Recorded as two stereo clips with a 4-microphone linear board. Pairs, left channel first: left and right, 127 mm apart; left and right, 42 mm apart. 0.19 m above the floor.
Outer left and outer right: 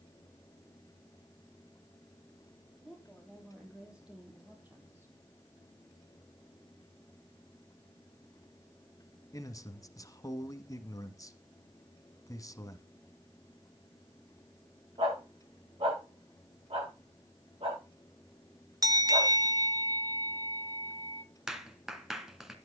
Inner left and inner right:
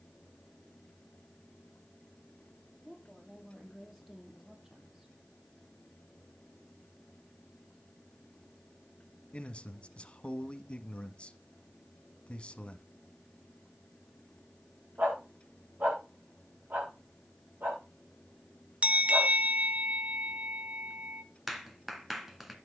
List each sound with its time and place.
2.8 s a woman speaking: centre (ahead or behind), 6 m; by 5.1 s 20° right (ahead or behind), 5 m
9.3 s a man speaking: 30° left (ahead or behind), 1.4 m
15.0 s a dog barking: 50° right (ahead or behind), 9 m
18.8 s a bell: 30° right (ahead or behind), 0.7 m
21.5 s a clap: 5° right (ahead or behind), 1.9 m